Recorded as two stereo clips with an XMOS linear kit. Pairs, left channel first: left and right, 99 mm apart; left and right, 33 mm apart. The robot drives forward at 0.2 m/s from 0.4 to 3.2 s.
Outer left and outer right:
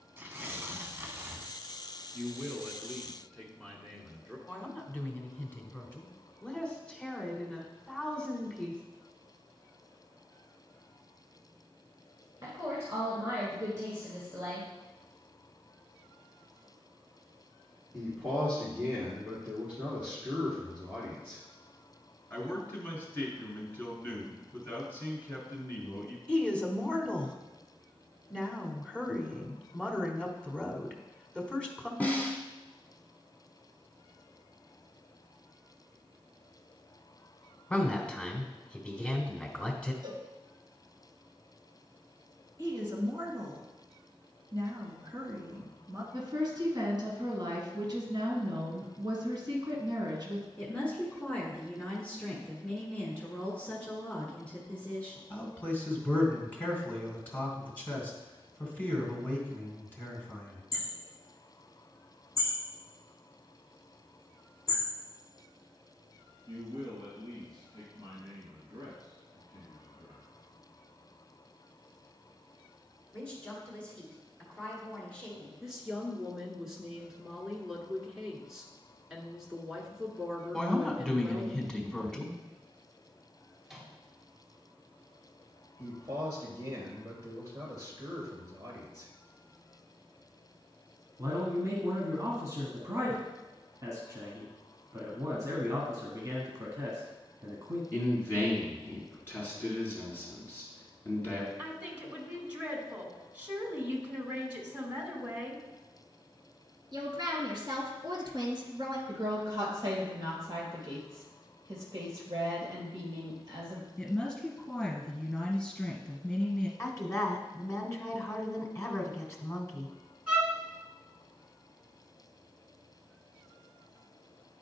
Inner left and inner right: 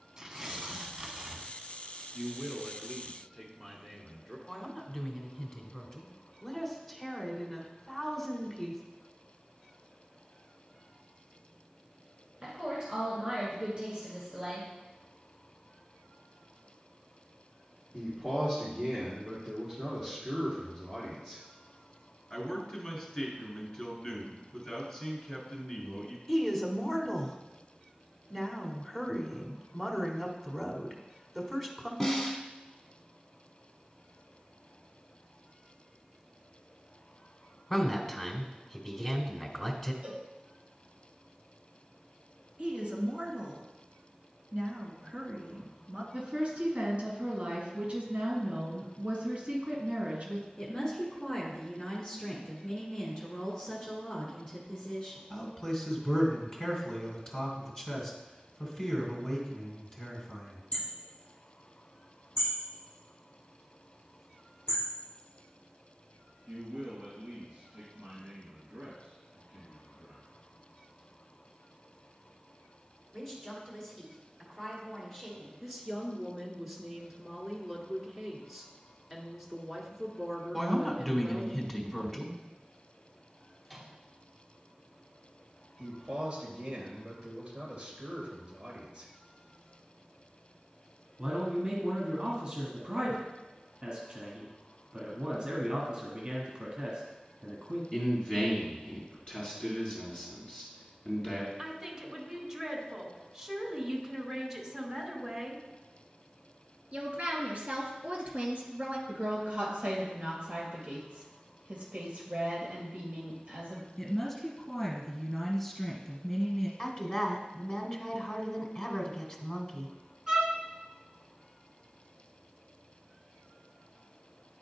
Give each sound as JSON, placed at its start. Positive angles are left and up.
{"t": 0.2, "sound": "tearing paper", "side_deg": -20, "distance_m": 0.9}
{"t": 2.1, "sound": "a man speaking", "side_deg": 5, "distance_m": 1.7}
{"t": 4.5, "sound": "a woman speaking", "side_deg": 20, "distance_m": 1.1}
{"t": 6.4, "sound": "a woman speaking", "side_deg": 10, "distance_m": 1.3}
{"t": 12.4, "sound": "a woman speaking", "side_deg": -30, "distance_m": 2.0}
{"t": 17.9, "sound": "a man speaking", "side_deg": -10, "distance_m": 2.5}
{"t": 22.3, "sound": "a man speaking", "side_deg": 20, "distance_m": 2.0}
{"t": 26.3, "sound": "a woman speaking", "side_deg": 10, "distance_m": 1.1}
{"t": 32.0, "sound": "a snare drum", "side_deg": 15, "distance_m": 1.0}
{"t": 37.7, "sound": "a man speaking", "side_deg": 10, "distance_m": 1.3}
{"t": 40.0, "sound": "a cowbell", "side_deg": -40, "distance_m": 0.9}
{"t": 42.6, "sound": "a woman speaking", "side_deg": -35, "distance_m": 2.5}
{"t": 46.1, "sound": "a woman speaking", "side_deg": -45, "distance_m": 1.9}
{"t": 50.6, "sound": "a woman speaking", "side_deg": 15, "distance_m": 1.6}
{"t": 55.3, "sound": "a man speaking", "side_deg": 20, "distance_m": 1.9}
{"t": 60.7, "sound": "hammering", "side_deg": 35, "distance_m": 2.5}
{"t": 66.5, "sound": "a man speaking", "side_deg": -50, "distance_m": 3.5}
{"t": 73.1, "sound": "a woman speaking", "side_deg": 15, "distance_m": 2.5}
{"t": 75.6, "sound": "a woman speaking", "side_deg": -5, "distance_m": 1.8}
{"t": 80.5, "sound": "a woman speaking", "side_deg": 5, "distance_m": 1.7}
{"t": 83.7, "sound": "a microwave", "side_deg": -5, "distance_m": 2.5}
{"t": 85.8, "sound": "a man speaking", "side_deg": -30, "distance_m": 3.0}
{"t": 91.2, "sound": "a man speaking", "side_deg": -30, "distance_m": 1.4}
{"t": 97.9, "sound": "a man speaking", "side_deg": 25, "distance_m": 3.0}
{"t": 101.6, "sound": "a woman speaking", "side_deg": -15, "distance_m": 1.4}
{"t": 106.9, "sound": "a woman speaking", "side_deg": -45, "distance_m": 2.0}
{"t": 109.1, "sound": "a woman speaking", "side_deg": -35, "distance_m": 3.5}
{"t": 114.0, "sound": "a woman speaking", "side_deg": 15, "distance_m": 1.5}
{"t": 116.8, "sound": "a woman speaking", "side_deg": 25, "distance_m": 1.3}
{"t": 120.3, "sound": "a violin", "side_deg": -15, "distance_m": 1.9}